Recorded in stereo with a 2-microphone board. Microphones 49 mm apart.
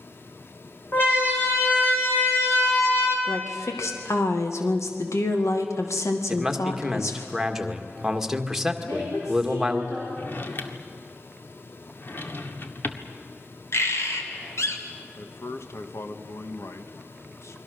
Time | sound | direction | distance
0.9 | a siren | 50° left (ahead or behind) | 6.5 m
3.3 | a woman speaking | 80° left | 2 m
6.3 | a man speaking | 5° right (ahead or behind) | 1.9 m
8.8 | a woman speaking | 85° left | 5 m
10.1 | a drawer | 45° left (ahead or behind) | 1.5 m
13.7 | a bird | 70° left (ahead or behind) | 2 m
15.2 | a man speaking | 70° left (ahead or behind) | 1.6 m